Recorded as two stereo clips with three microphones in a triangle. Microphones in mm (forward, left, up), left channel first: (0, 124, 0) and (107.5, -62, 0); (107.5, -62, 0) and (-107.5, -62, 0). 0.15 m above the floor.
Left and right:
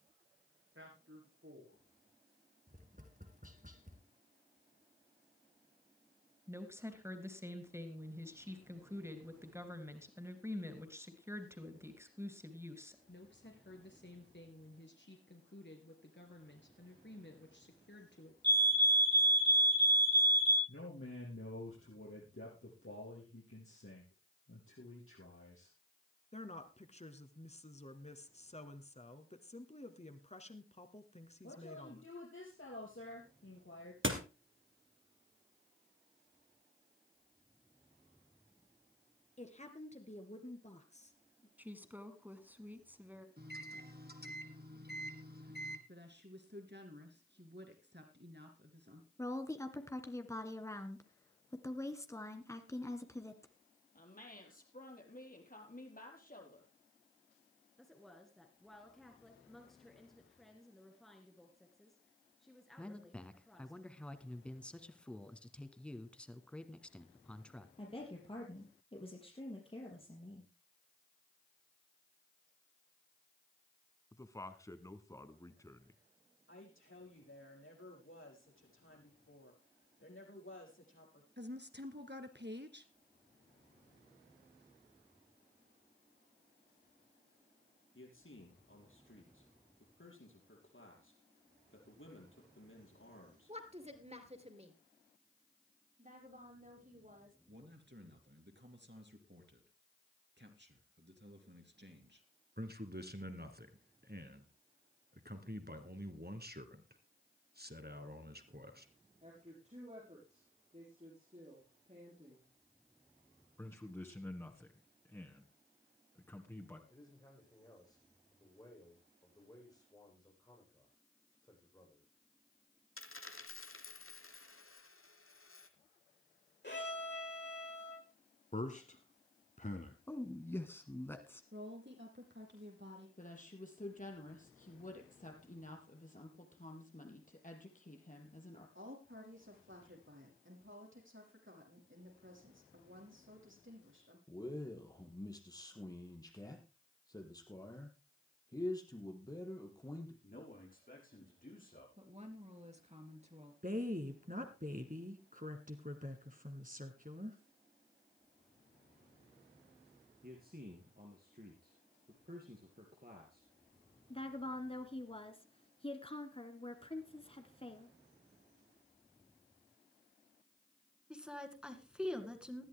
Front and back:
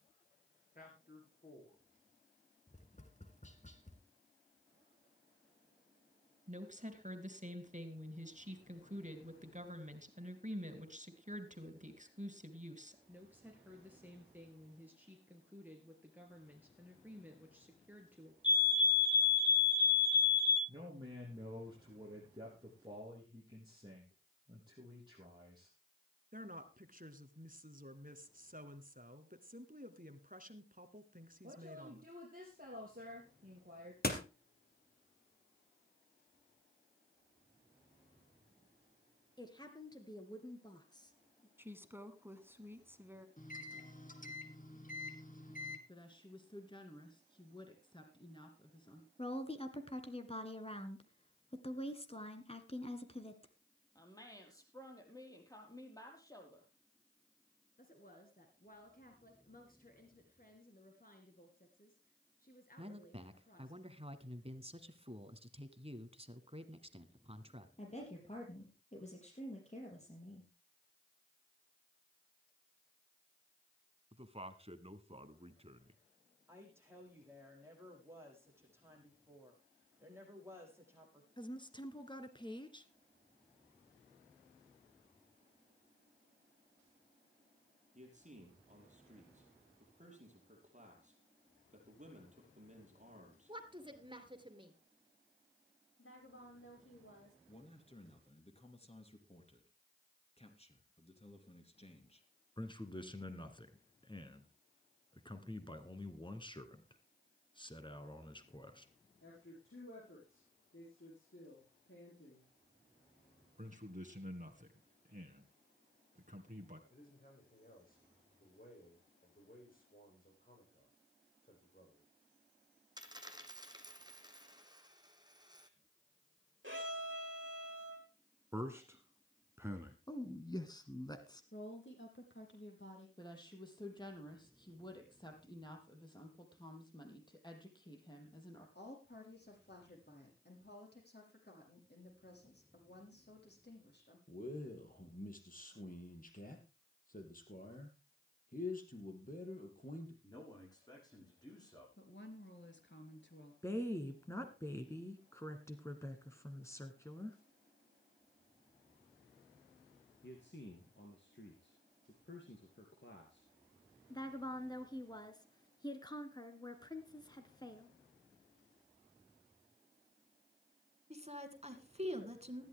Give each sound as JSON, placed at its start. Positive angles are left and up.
{"t": 0.8, "sound": "a man speaking", "azimuth_deg": -45, "distance_m": 8.0}
{"t": 2.7, "sound": "tapping", "azimuth_deg": -35, "distance_m": 2.0}
{"t": 6.5, "sound": "a woman speaking", "azimuth_deg": -135, "distance_m": 2.5}
{"t": 13.1, "sound": "a woman speaking", "azimuth_deg": 100, "distance_m": 2.5}
{"t": 18.4, "sound": "a fire alarm", "azimuth_deg": -30, "distance_m": 6.5}
{"t": 20.7, "sound": "a man speaking", "azimuth_deg": 110, "distance_m": 4.5}
{"t": 26.3, "sound": "a woman speaking", "azimuth_deg": 160, "distance_m": 1.5}
{"t": 31.4, "sound": "a woman speaking", "azimuth_deg": 135, "distance_m": 4.0}
{"t": 34.0, "sound": "a door slam", "azimuth_deg": -40, "distance_m": 2.5}
{"t": 39.4, "sound": "a woman speaking", "azimuth_deg": 70, "distance_m": 2.5}
{"t": 41.6, "sound": "a woman speaking", "azimuth_deg": -125, "distance_m": 1.4}
{"t": 43.4, "sound": "a microwave", "azimuth_deg": -40, "distance_m": 2.0}
{"t": 45.9, "sound": "a woman speaking", "azimuth_deg": -65, "distance_m": 2.5}
{"t": 49.2, "sound": "a woman speaking", "azimuth_deg": 50, "distance_m": 1.9}
{"t": 54.0, "sound": "a woman speaking", "azimuth_deg": 75, "distance_m": 5.0}
{"t": 57.8, "sound": "a woman speaking", "azimuth_deg": 30, "distance_m": 2.0}
{"t": 62.8, "sound": "a man speaking", "azimuth_deg": -160, "distance_m": 1.3}
{"t": 67.8, "sound": "a woman speaking", "azimuth_deg": 55, "distance_m": 4.0}
{"t": 74.1, "sound": "a man speaking", "azimuth_deg": 175, "distance_m": 1.1}
{"t": 76.5, "sound": "a woman speaking", "azimuth_deg": 100, "distance_m": 6.5}
{"t": 81.4, "sound": "a woman speaking", "azimuth_deg": -65, "distance_m": 1.7}
{"t": 88.0, "sound": "a man speaking", "azimuth_deg": 125, "distance_m": 5.0}
{"t": 93.5, "sound": "a woman speaking", "azimuth_deg": -115, "distance_m": 2.5}
{"t": 96.0, "sound": "a woman speaking", "azimuth_deg": -10, "distance_m": 6.5}
{"t": 97.5, "sound": "a man speaking", "azimuth_deg": -55, "distance_m": 3.0}
{"t": 102.6, "sound": "a man speaking", "azimuth_deg": -60, "distance_m": 1.8}
{"t": 109.2, "sound": "a woman speaking", "azimuth_deg": -5, "distance_m": 5.0}
{"t": 113.6, "sound": "a man speaking", "azimuth_deg": -170, "distance_m": 1.7}
{"t": 116.9, "sound": "a man speaking", "azimuth_deg": 45, "distance_m": 9.0}
{"t": 123.0, "sound": "a dropped coin", "azimuth_deg": 110, "distance_m": 1.3}
{"t": 126.6, "sound": "a violin", "azimuth_deg": 150, "distance_m": 3.5}
{"t": 128.5, "sound": "a man speaking", "azimuth_deg": 110, "distance_m": 1.3}
{"t": 130.1, "sound": "a man speaking", "azimuth_deg": 50, "distance_m": 1.4}
{"t": 131.5, "sound": "a woman speaking", "azimuth_deg": -25, "distance_m": 5.0}
{"t": 133.2, "sound": "a woman speaking", "azimuth_deg": 70, "distance_m": 4.5}
{"t": 138.8, "sound": "a woman speaking", "azimuth_deg": -40, "distance_m": 6.5}
{"t": 144.3, "sound": "a man speaking", "azimuth_deg": 50, "distance_m": 4.0}
{"t": 150.2, "sound": "a man speaking", "azimuth_deg": 70, "distance_m": 7.5}
{"t": 152.0, "sound": "a woman speaking", "azimuth_deg": -5, "distance_m": 3.0}
{"t": 153.6, "sound": "a woman speaking", "azimuth_deg": -70, "distance_m": 1.5}
{"t": 160.2, "sound": "a man speaking", "azimuth_deg": -20, "distance_m": 3.0}
{"t": 164.1, "sound": "a woman speaking", "azimuth_deg": 65, "distance_m": 1.9}
{"t": 171.1, "sound": "a woman speaking", "azimuth_deg": -145, "distance_m": 1.9}